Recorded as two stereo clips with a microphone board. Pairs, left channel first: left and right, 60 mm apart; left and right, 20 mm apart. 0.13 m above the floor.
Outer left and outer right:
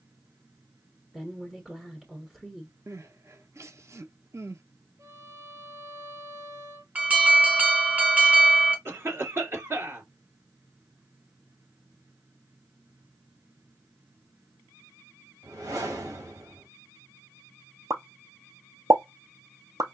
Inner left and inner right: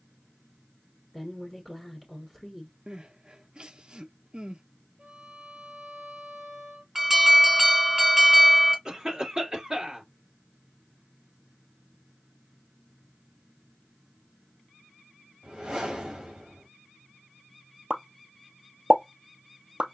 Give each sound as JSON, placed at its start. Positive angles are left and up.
{"t": 1.1, "sound": "a woman speaking", "side_deg": -5, "distance_m": 1.4}
{"t": 2.9, "sound": "crying", "side_deg": -55, "distance_m": 0.6}
{"t": 5.0, "sound": "a violin", "side_deg": -60, "distance_m": 2.0}
{"t": 7.0, "sound": "an alarm", "side_deg": -25, "distance_m": 2.0}
{"t": 8.8, "sound": "a cough", "side_deg": -45, "distance_m": 2.5}
{"t": 15.4, "sound": "a whoosh", "side_deg": -70, "distance_m": 2.5}
{"t": 17.9, "sound": "a pop", "side_deg": -65, "distance_m": 0.5}